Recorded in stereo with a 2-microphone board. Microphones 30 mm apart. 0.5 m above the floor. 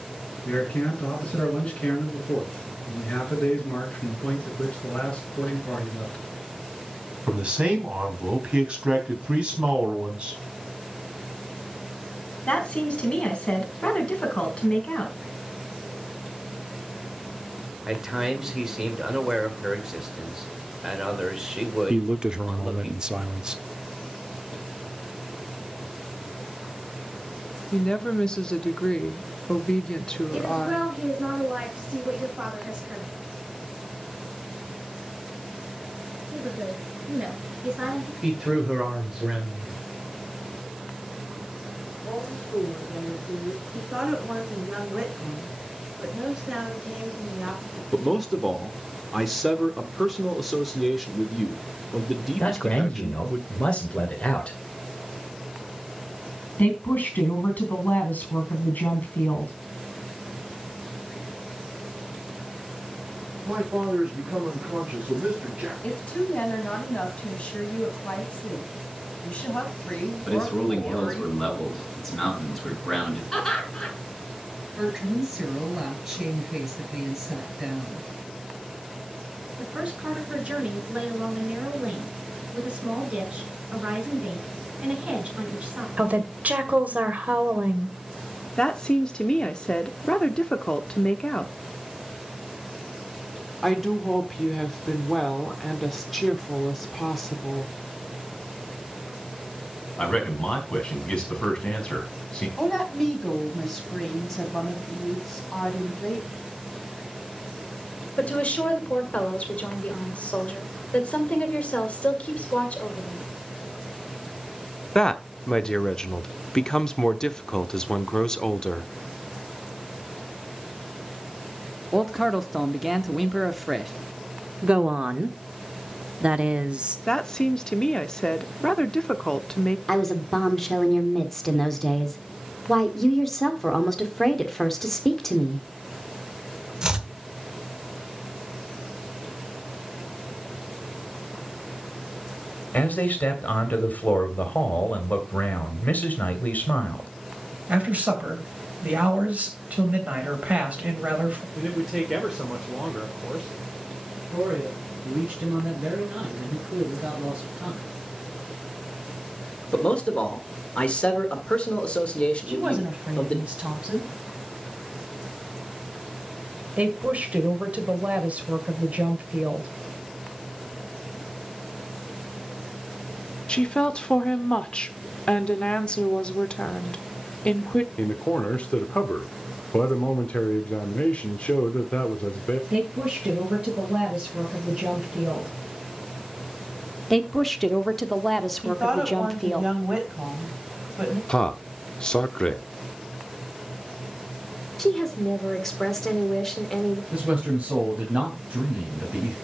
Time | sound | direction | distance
0.5 | a man speaking | 30° left (ahead or behind) | 5 m
7.3 | a man speaking | 35° right (ahead or behind) | 3 m
12.5 | a woman speaking | 35° left (ahead or behind) | 3.5 m
17.9 | a man speaking | 15° right (ahead or behind) | 1.9 m
21.9 | a man speaking | 25° right (ahead or behind) | 0.7 m
27.7 | a woman speaking | 25° left (ahead or behind) | 0.8 m
30.3 | a woman speaking | 35° right (ahead or behind) | 4 m
36.3 | a woman speaking | 35° right (ahead or behind) | 6 m
38.2 | a man speaking | 10° right (ahead or behind) | 2 m
42.0 | a woman speaking | 25° left (ahead or behind) | 5.5 m
43.7 | a woman speaking | 15° right (ahead or behind) | 5.5 m
47.9 | a man speaking | centre (ahead or behind) | 0.9 m
52.4 | a man speaking | 35° left (ahead or behind) | 1.9 m
56.6 | a woman speaking | 65° left (ahead or behind) | 3 m
63.5 | a man speaking | 45° right (ahead or behind) | 4 m
65.8 | a woman speaking | 35° left (ahead or behind) | 4 m
70.3 | a man speaking | 15° left (ahead or behind) | 4.5 m
73.3 | laughter | 20° left (ahead or behind) | 5.5 m
74.8 | a woman speaking | 15° right (ahead or behind) | 6.5 m
79.6 | a woman speaking | 40° right (ahead or behind) | 5.5 m
86.0 | a woman speaking | 60° right (ahead or behind) | 1.8 m
88.6 | a woman speaking | 30° left (ahead or behind) | 0.8 m
93.6 | a woman speaking | centre (ahead or behind) | 1.1 m
100.0 | a man speaking | 25° left (ahead or behind) | 4 m
102.6 | a woman speaking | 10° left (ahead or behind) | 3.5 m
108.2 | a woman speaking | 50° left (ahead or behind) | 2 m
115.0 | a man speaking | 25° left (ahead or behind) | 0.8 m
121.9 | a man speaking | centre (ahead or behind) | 0.8 m
124.6 | a woman speaking | 35° right (ahead or behind) | 0.9 m
127.1 | a woman speaking | 25° left (ahead or behind) | 0.7 m
129.9 | a woman speaking | 10° left (ahead or behind) | 1.6 m
136.8 | chopping | 25° right (ahead or behind) | 1.0 m
142.7 | a man speaking | 70° left (ahead or behind) | 2 m
147.7 | a man speaking | 55° right (ahead or behind) | 3 m
151.6 | a man speaking | 20° right (ahead or behind) | 1.7 m
154.3 | a man speaking | 40° right (ahead or behind) | 5 m
159.7 | a man speaking | 45° left (ahead or behind) | 1.8 m
162.5 | a woman speaking | 40° right (ahead or behind) | 3.5 m
166.8 | a woman speaking | 50° right (ahead or behind) | 1.8 m
173.5 | a woman speaking | 35° left (ahead or behind) | 1.0 m
178.0 | a man speaking | 45° left (ahead or behind) | 1.0 m
182.7 | a woman speaking | 40° right (ahead or behind) | 5 m
187.1 | a woman speaking | 5° left (ahead or behind) | 1.0 m
188.6 | a woman speaking | 30° right (ahead or behind) | 3 m
191.3 | a man speaking | 30° left (ahead or behind) | 0.9 m
194.8 | a woman speaking | 10° left (ahead or behind) | 1.5 m
197.1 | a man speaking | 40° right (ahead or behind) | 3 m